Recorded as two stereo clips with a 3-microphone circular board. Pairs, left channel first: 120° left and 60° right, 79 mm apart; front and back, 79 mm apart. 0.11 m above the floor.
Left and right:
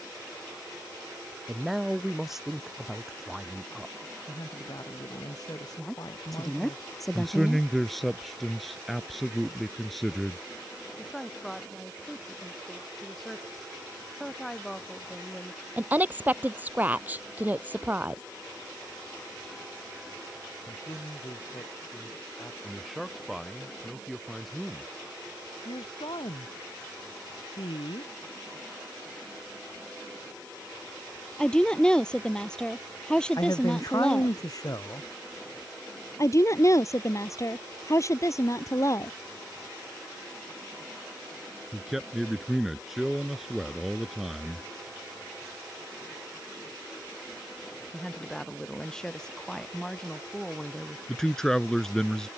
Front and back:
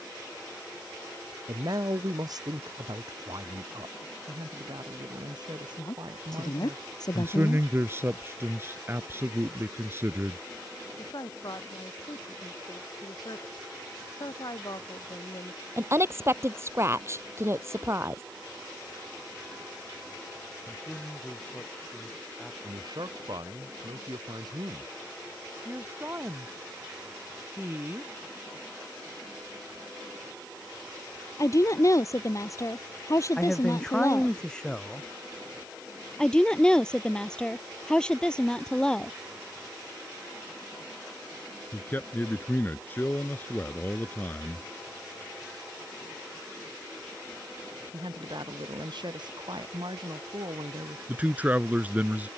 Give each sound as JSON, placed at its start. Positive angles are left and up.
{"t": 1.5, "sound": "a man speaking", "azimuth_deg": -145}
{"t": 4.3, "sound": "a woman speaking", "azimuth_deg": 155}
{"t": 5.8, "sound": "a woman speaking", "azimuth_deg": 30}
{"t": 7.2, "sound": "a man speaking", "azimuth_deg": -155}
{"t": 11.0, "sound": "a woman speaking", "azimuth_deg": 35}
{"t": 15.8, "sound": "a woman speaking", "azimuth_deg": -125}
{"t": 20.7, "sound": "a man speaking", "azimuth_deg": 75}
{"t": 22.6, "sound": "a man speaking", "azimuth_deg": -150}
{"t": 25.6, "sound": "a woman speaking", "azimuth_deg": 120}
{"t": 31.4, "sound": "a woman speaking", "azimuth_deg": 40}
{"t": 33.4, "sound": "a man speaking", "azimuth_deg": 80}
{"t": 36.2, "sound": "a woman speaking", "azimuth_deg": 80}
{"t": 41.7, "sound": "a man speaking", "azimuth_deg": 25}
{"t": 47.9, "sound": "a woman speaking", "azimuth_deg": -160}
{"t": 51.1, "sound": "a man speaking", "azimuth_deg": -170}